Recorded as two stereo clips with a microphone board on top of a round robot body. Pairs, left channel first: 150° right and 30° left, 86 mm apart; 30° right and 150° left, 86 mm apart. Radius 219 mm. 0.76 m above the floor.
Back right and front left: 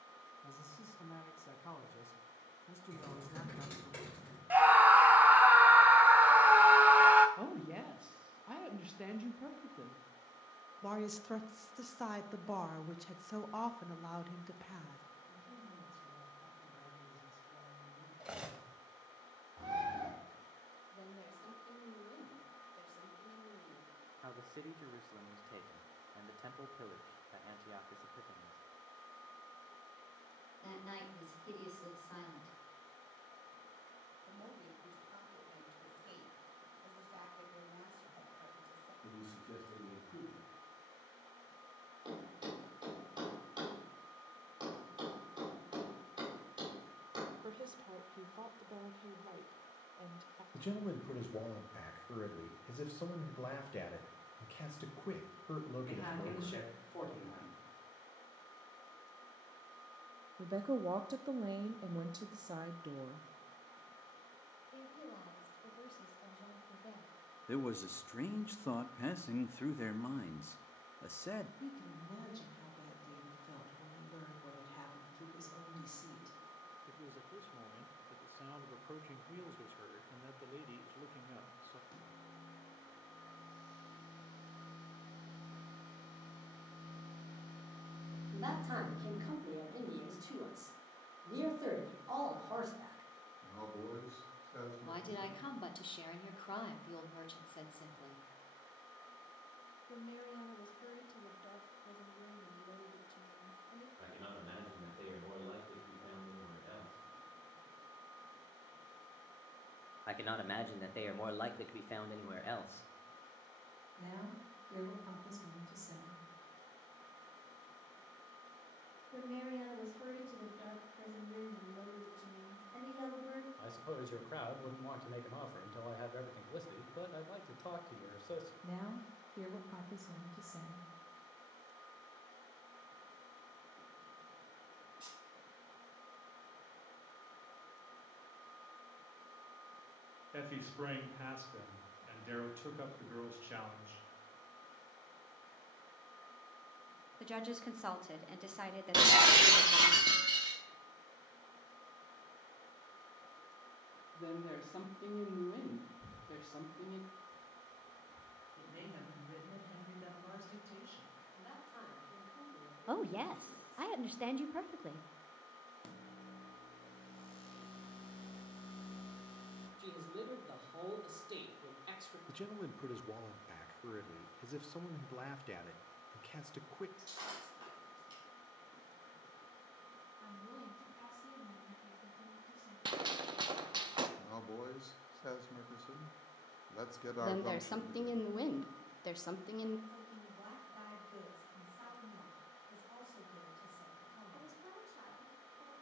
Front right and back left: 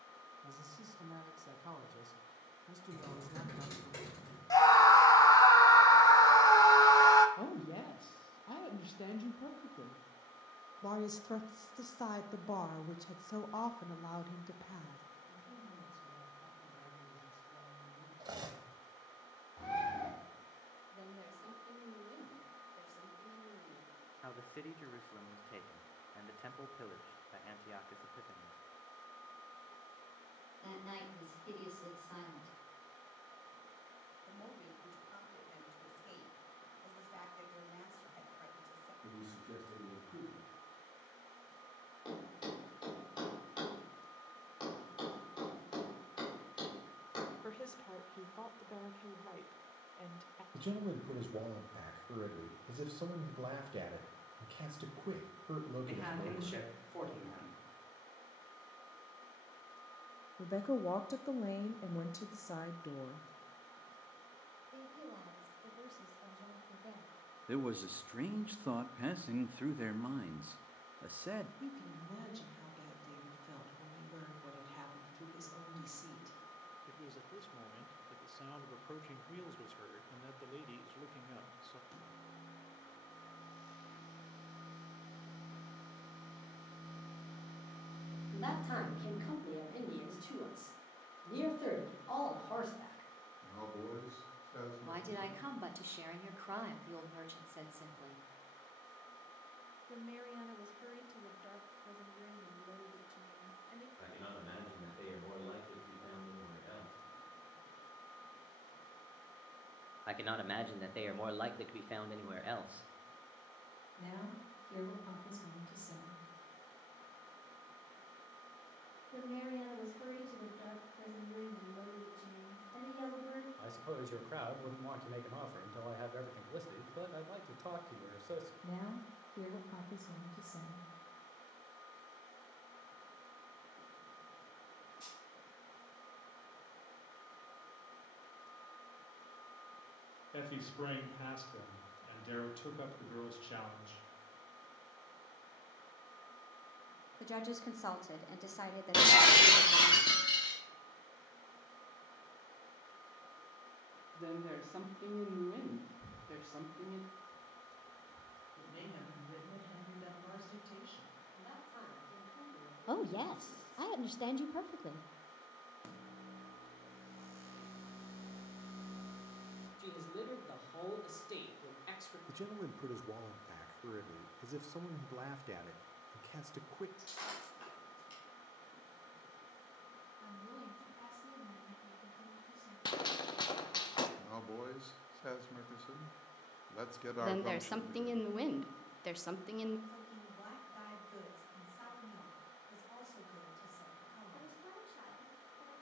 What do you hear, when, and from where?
0.4 s a man speaking: 160° left, 1.2 m
2.9 s typing on a keyboard: 80° right, 3.5 m
4.5 s a scream: 30° right, 1.0 m
7.4 s a woman speaking: 45° right, 0.8 m
10.8 s a woman speaking: 60° right, 0.6 m
15.3 s a woman speaking: 95° right, 4 m
18.2 s cutlery clinking: 110° left, 0.5 m
19.6 s a bird: straight ahead, 2 m
20.9 s a woman speaking: 160° right, 1.6 m
24.2 s a man speaking: 35° left, 0.6 m
30.6 s a woman speaking: 105° right, 3.5 m
34.3 s a woman speaking: 25° left, 1.8 m
39.0 s a man speaking: 170° right, 1.6 m
42.0 s a thud: straight ahead, 2.5 m
47.4 s a woman speaking: 50° left, 0.7 m
50.5 s a man speaking: 170° left, 0.8 m
55.9 s a man speaking: 125° right, 2.5 m
60.4 s a woman speaking: 15° left, 0.5 m
64.7 s a woman speaking: 170° right, 1.3 m
67.5 s a man speaking: 165° right, 0.6 m
71.6 s a woman speaking: 120° right, 1.7 m
76.9 s a man speaking: 50° left, 0.8 m
81.9 s a microwave: 120° right, 2 m
88.3 s a man speaking: 5° right, 2 m
93.4 s a man speaking: 90° right, 1.9 m
94.8 s a woman speaking: 150° right, 1.0 m
99.9 s a woman speaking: 130° right, 0.9 m
104.0 s a man speaking: 10° left, 1.9 m
110.1 s a man speaking: 160° right, 0.8 m
114.0 s a woman speaking: 15° right, 2.5 m
119.1 s a woman speaking: 45° right, 2.5 m
123.6 s a man speaking: 170° right, 1.1 m
128.6 s a woman speaking: 60° right, 0.9 m
135.0 s a camera shutter: straight ahead, 4 m
140.3 s a man speaking: 35° right, 1.3 m
147.2 s a woman speaking: 45° right, 1.0 m
148.9 s breaking glass: straight ahead, 1.0 m
154.2 s a woman speaking: 145° right, 1.0 m
156.0 s tearing paper: 75° right, 4 m
158.6 s a woman speaking: 30° right, 3 m
161.3 s a man speaking: 70° right, 2.5 m
162.9 s a woman speaking: 40° right, 0.6 m
165.8 s a microwave: 145° right, 0.9 m
169.8 s a man speaking: 10° left, 1.4 m
172.3 s a man speaking: 135° left, 0.6 m
177.0 s breaking glass: 5° right, 3 m
180.2 s a woman speaking: 35° right, 2.5 m
182.8 s a gunshot: straight ahead, 0.5 m
184.2 s a man speaking: 110° right, 0.7 m
187.2 s a woman speaking: 120° right, 0.7 m
189.9 s a woman speaking: 20° left, 3 m
194.3 s a woman speaking: 20° right, 3 m